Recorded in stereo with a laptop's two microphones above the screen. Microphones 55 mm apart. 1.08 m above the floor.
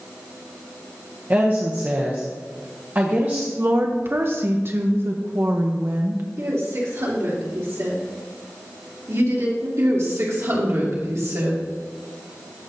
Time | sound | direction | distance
1.3 | a woman speaking | 35° right (ahead or behind) | 0.8 m
3.6 | a woman speaking | 45° right (ahead or behind) | 0.9 m
6.4 | a woman speaking | 75° right (ahead or behind) | 3 m
9.8 | a woman speaking | 60° right (ahead or behind) | 2.5 m